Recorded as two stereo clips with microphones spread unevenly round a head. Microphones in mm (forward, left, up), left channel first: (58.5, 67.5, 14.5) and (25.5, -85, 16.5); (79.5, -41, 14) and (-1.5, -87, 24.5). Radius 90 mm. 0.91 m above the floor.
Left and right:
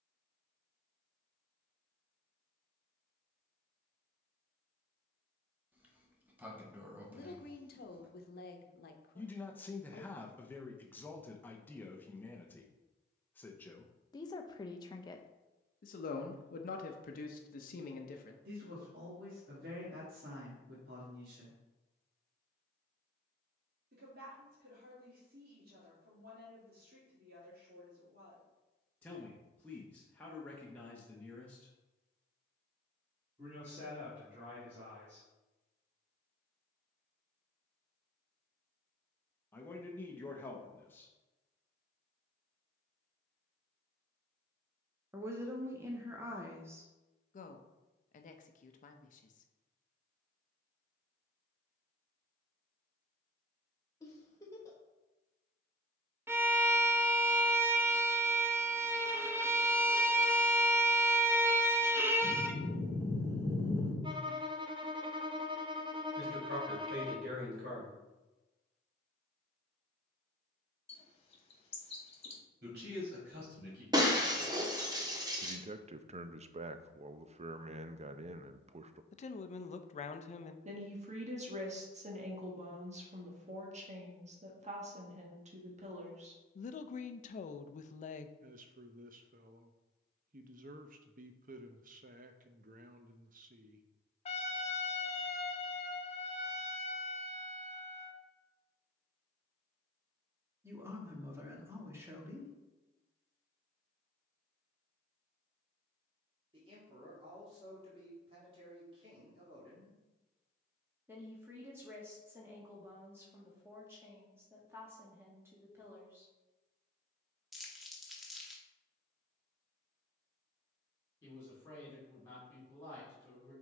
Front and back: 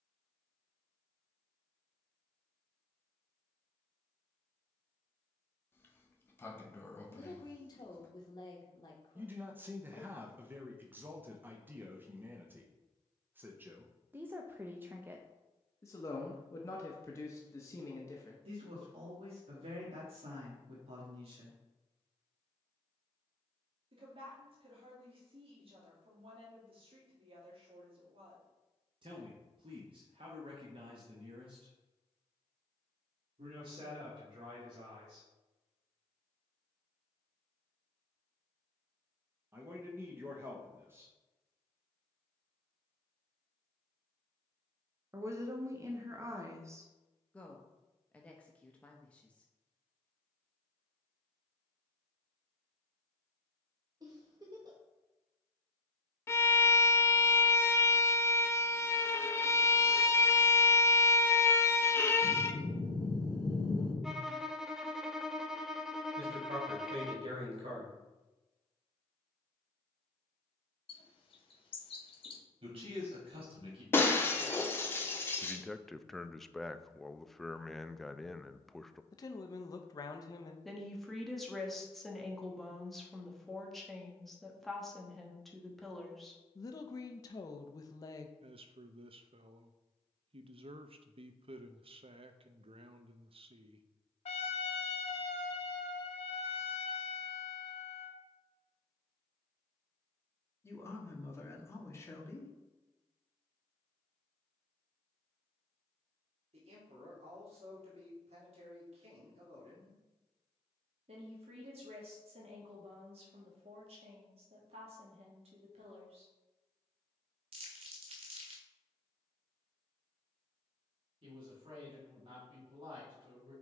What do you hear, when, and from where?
5.7 s a sliding door: 25° right, 1.1 m
7.1 s a woman speaking: 75° left, 0.9 m
9.2 s a man speaking: 145° left, 0.7 m
14.1 s a woman speaking: 135° left, 0.5 m
15.8 s a man speaking: 80° left, 0.7 m
18.4 s a man speaking: 145° right, 1.3 m
23.9 s a woman speaking: 135° right, 2.5 m
29.0 s a man speaking: 160° left, 0.8 m
33.4 s a man speaking: straight behind, 2 m
39.5 s a man speaking: 145° left, 0.8 m
45.1 s a woman speaking: 150° right, 0.7 m
47.3 s a woman speaking: 100° left, 0.7 m
54.0 s a giggle: 150° left, 0.9 m
56.3 s a violin: 25° right, 0.7 m
62.2 s breathing: straight ahead, 1.4 m
64.0 s a violin: 60° right, 0.8 m
66.2 s a man speaking: 140° right, 3 m
70.9 s a bird: 30° left, 1.8 m
72.6 s a man speaking: 135° right, 3 m
73.9 s breaking glass: 35° right, 1.3 m
75.4 s a man speaking: 55° right, 0.5 m
79.1 s a man speaking: 55° left, 0.6 m
80.7 s a woman speaking: 55° right, 1.1 m
86.5 s a woman speaking: 60° left, 0.5 m
88.4 s a man speaking: 140° right, 0.6 m
94.2 s a trumpet: 30° left, 0.9 m
100.6 s a man speaking: 30° right, 1.7 m
106.5 s a man speaking: 165° right, 2.0 m
111.1 s a woman speaking: straight behind, 1.4 m
117.5 s crumpling: 170° left, 0.6 m
121.2 s a man speaking: 155° left, 2.5 m